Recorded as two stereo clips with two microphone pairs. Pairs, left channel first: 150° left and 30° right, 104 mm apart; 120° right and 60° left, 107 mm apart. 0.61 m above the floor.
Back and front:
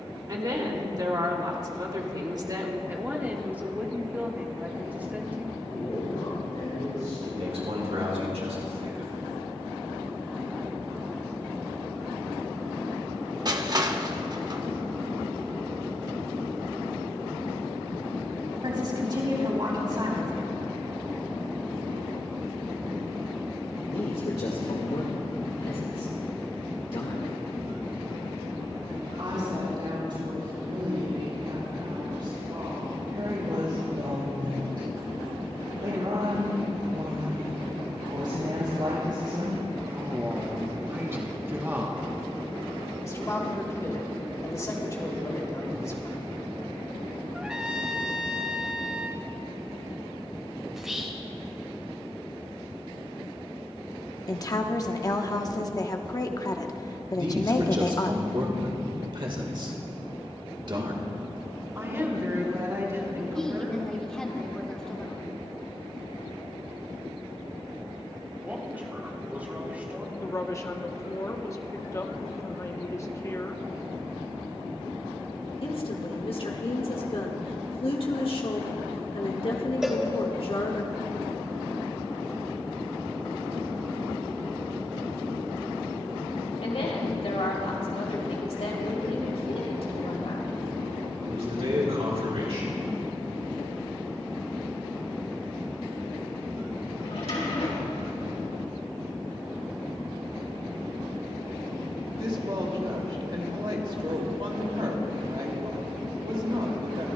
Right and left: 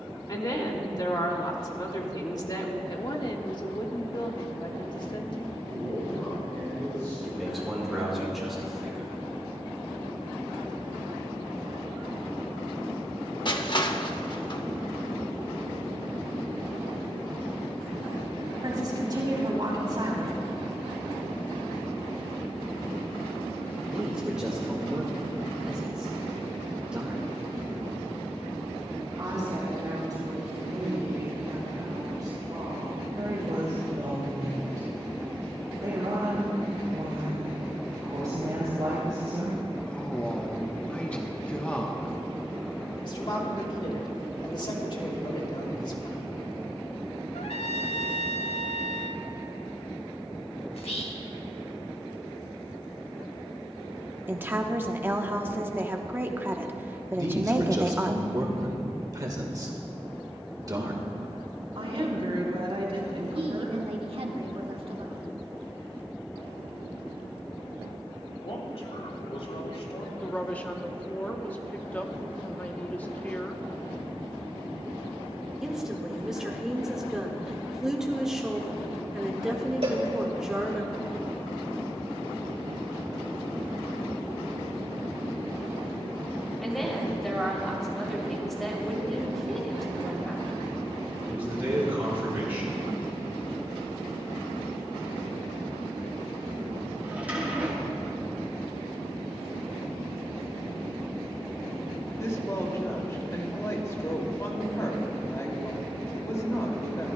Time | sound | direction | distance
0.3 | a woman speaking | 75° right | 2 m
2.9 | a woman speaking | 100° right | 1.3 m
5.7 | a man speaking | 175° right | 6 m
7.2 | a man speaking | 30° right | 5 m
13.4 | crushing | 80° right | 0.8 m
18.6 | a woman speaking | 15° left | 4 m
23.9 | a man speaking | 140° left | 1.7 m
29.2 | a woman speaking | 10° left | 5 m
33.1 | a woman speaking | 10° left | 4 m
39.9 | a man speaking | 60° right | 0.9 m
43.0 | a man speaking | 155° right | 2.5 m
47.3 | a trumpet | 115° right | 0.7 m
50.7 | whispering | 115° right | 2 m
54.3 | a woman speaking | 120° left | 0.9 m
57.2 | a man speaking | 10° left | 1.6 m
61.8 | a woman speaking | 35° left | 4 m
63.3 | a woman speaking | 70° left | 1.3 m
68.4 | a man speaking | 105° right | 3 m
70.2 | a woman speaking | straight behind | 0.9 m
75.6 | a woman speaking | 145° left | 1.6 m
79.8 | a cowbell | 55° left | 2.5 m
86.6 | a woman speaking | 155° left | 3 m
91.2 | a man speaking | 10° right | 5.5 m
97.0 | a drawer | 135° left | 3.5 m
102.2 | a woman speaking | 60° right | 2.5 m